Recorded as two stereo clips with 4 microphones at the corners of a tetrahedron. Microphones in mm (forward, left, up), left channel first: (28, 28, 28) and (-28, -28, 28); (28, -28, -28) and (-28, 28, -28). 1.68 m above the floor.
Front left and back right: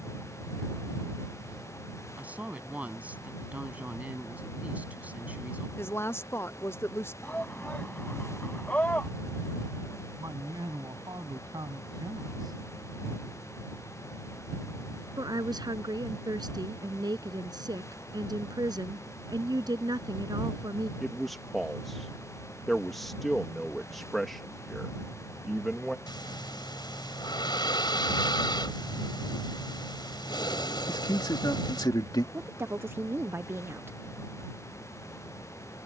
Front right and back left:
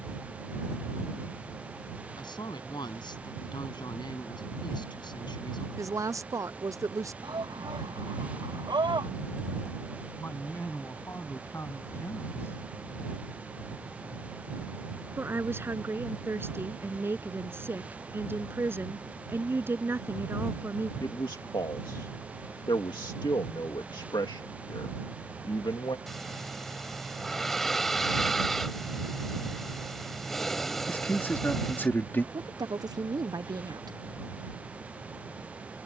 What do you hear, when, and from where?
2.2 s a woman speaking: 65° right
5.8 s a woman speaking: 95° left
7.2 s a shout: 115° left
10.2 s a man speaking: 105° right
15.2 s a woman speaking: 165° right
21.0 s a man speaking: 45° right
26.1 s breathing: 40° left
30.9 s a man speaking: 20° left
32.3 s a woman speaking: 165° left